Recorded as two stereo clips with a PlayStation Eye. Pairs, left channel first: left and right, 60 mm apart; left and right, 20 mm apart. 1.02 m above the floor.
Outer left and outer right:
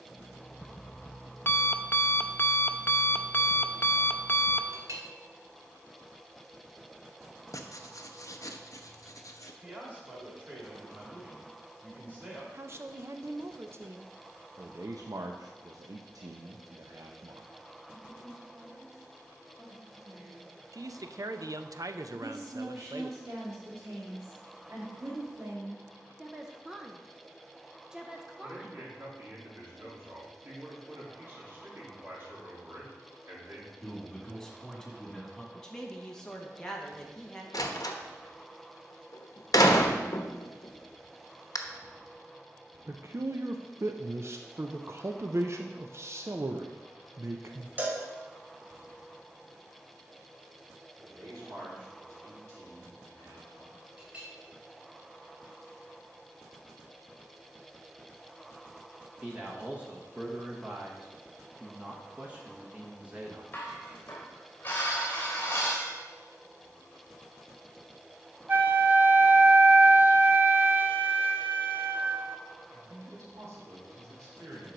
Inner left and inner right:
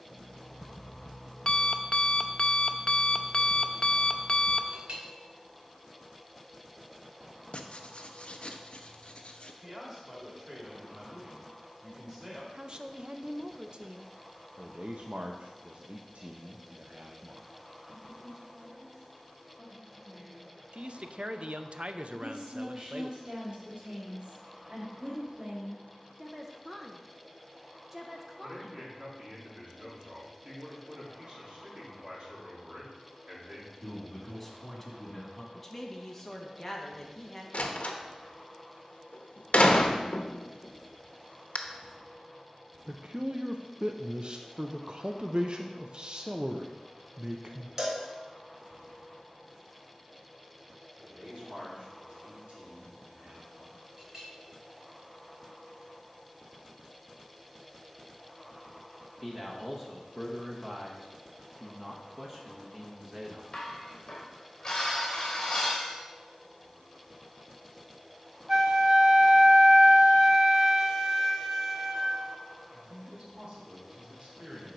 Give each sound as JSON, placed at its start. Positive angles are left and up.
{"t": 0.1, "sound": "an alarm clock", "side_deg": 35, "distance_m": 0.5}
{"t": 4.7, "sound": "a clink", "side_deg": -55, "distance_m": 1.1}
{"t": 7.5, "sound": "writing", "side_deg": 60, "distance_m": 0.6}
{"t": 9.6, "sound": "a man speaking", "side_deg": -25, "distance_m": 3.0}
{"t": 12.5, "sound": "a woman speaking", "side_deg": -45, "distance_m": 0.6}
{"t": 14.6, "sound": "a man speaking", "side_deg": -75, "distance_m": 0.6}
{"t": 17.9, "sound": "a woman speaking", "side_deg": -15, "distance_m": 4.0}
{"t": 20.7, "sound": "a man speaking", "side_deg": -70, "distance_m": 0.5}
{"t": 22.1, "sound": "a woman speaking", "side_deg": -60, "distance_m": 1.8}
{"t": 26.2, "sound": "a woman speaking", "side_deg": -10, "distance_m": 0.7}
{"t": 28.4, "sound": "a man speaking", "side_deg": -40, "distance_m": 3.0}
{"t": 33.8, "sound": "a man speaking", "side_deg": 5, "distance_m": 2.0}
{"t": 35.5, "sound": "a man speaking", "side_deg": 10, "distance_m": 1.1}
{"t": 37.5, "sound": "a door slam", "side_deg": 80, "distance_m": 0.8}
{"t": 42.9, "sound": "a man speaking", "side_deg": -45, "distance_m": 0.5}
{"t": 47.8, "sound": "a cowbell", "side_deg": -30, "distance_m": 1.2}
{"t": 51.0, "sound": "a man speaking", "side_deg": -65, "distance_m": 4.0}
{"t": 54.0, "sound": "a clink", "side_deg": -20, "distance_m": 3.5}
{"t": 59.2, "sound": "a man speaking", "side_deg": -20, "distance_m": 1.2}
{"t": 63.5, "sound": "dishes clattering", "side_deg": 30, "distance_m": 3.0}
{"t": 68.5, "sound": "a flute", "side_deg": -30, "distance_m": 0.7}
{"t": 72.7, "sound": "a man speaking", "side_deg": -60, "distance_m": 3.0}